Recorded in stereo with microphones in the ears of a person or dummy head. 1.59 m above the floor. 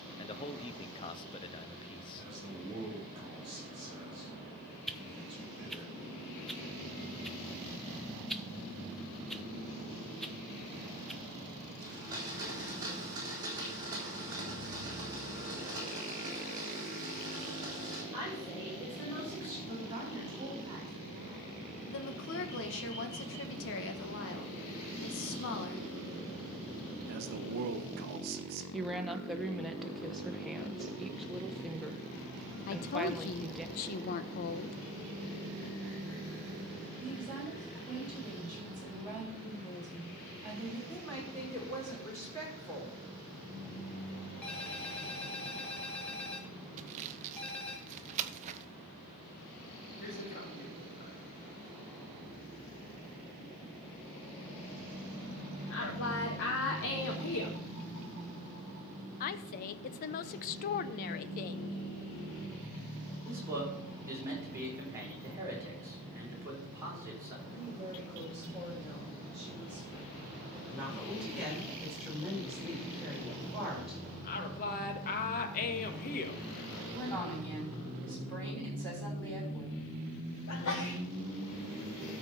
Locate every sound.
0.2 s a man speaking: 25° left (ahead or behind), 0.6 m
2.2 s a man speaking: 25° right (ahead or behind), 5.5 m
4.9 s a whoosh: centre (ahead or behind), 0.6 m
11.8 s a blender: 20° right (ahead or behind), 3.5 m
18.1 s a woman speaking: 10° right (ahead or behind), 6.5 m
19.7 s a woman speaking: 30° right (ahead or behind), 3 m
21.9 s a woman speaking: 65° left (ahead or behind), 1.4 m
27.1 s a man speaking: 50° right (ahead or behind), 1.1 m
28.7 s a woman speaking: 5° right (ahead or behind), 1.1 m
32.7 s a woman speaking: 50° left (ahead or behind), 0.8 m
37.0 s a woman speaking: 5° right (ahead or behind), 7.5 m
40.9 s a woman speaking: 10° left (ahead or behind), 4.5 m
44.4 s a ringtone: 5° left (ahead or behind), 0.7 m
46.8 s sawing: 45° right (ahead or behind), 0.7 m
50.0 s a man speaking: 45° left (ahead or behind), 3 m
55.7 s a woman speaking: 65° left (ahead or behind), 1.9 m
59.2 s a woman speaking: 45° left (ahead or behind), 0.7 m
63.2 s a man speaking: 15° right (ahead or behind), 5 m
67.5 s a woman speaking: 5° left (ahead or behind), 5 m
70.7 s a woman speaking: 5° right (ahead or behind), 7 m
74.2 s a woman speaking: 45° left (ahead or behind), 1.5 m
76.8 s a woman speaking: 10° left (ahead or behind), 6 m
80.5 s a sneeze: 70° left (ahead or behind), 1.8 m